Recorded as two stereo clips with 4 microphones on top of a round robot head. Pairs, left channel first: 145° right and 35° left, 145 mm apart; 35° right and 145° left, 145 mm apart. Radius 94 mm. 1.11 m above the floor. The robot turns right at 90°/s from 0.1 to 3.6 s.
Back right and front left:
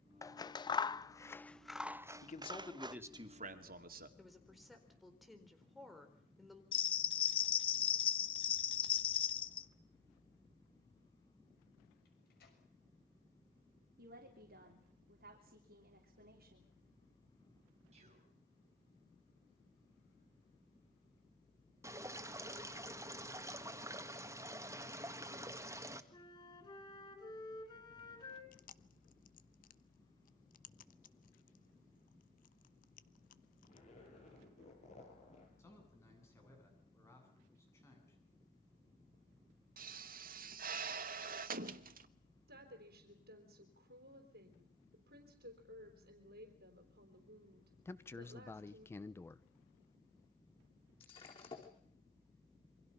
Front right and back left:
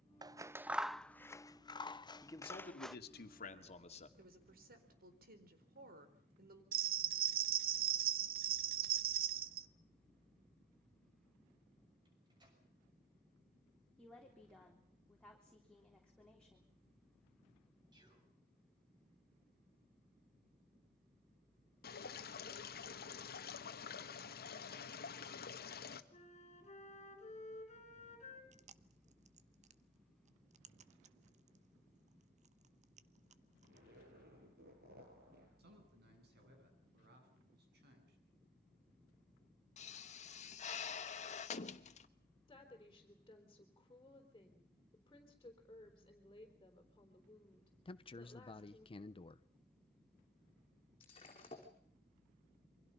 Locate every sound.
0.2 s scissors: 170° left, 0.6 m; by 3.0 s 60° left, 0.6 m
2.2 s a man speaking: 110° right, 2.5 m; by 4.1 s 15° left, 2.5 m
4.2 s a woman speaking: 125° left, 4 m
6.7 s a bell: 165° left, 0.6 m
12.1 s a microwave: 155° right, 6.5 m
14.0 s a woman speaking: 50° left, 3.5 m
17.9 s whispering: 80° left, 7 m
21.8 s dripping: 35° right, 1.5 m
26.1 s a flute: 85° right, 5 m
28.5 s chewing: 175° right, 1.0 m
33.6 s a zipper: 170° left, 6 m
35.6 s a man speaking: 145° left, 9 m
39.8 s a pop: 10° left, 1.2 m
42.5 s a woman speaking: 35° left, 4 m
47.9 s a man speaking: 75° right, 0.9 m
51.0 s breaking glass: 90° right, 4.5 m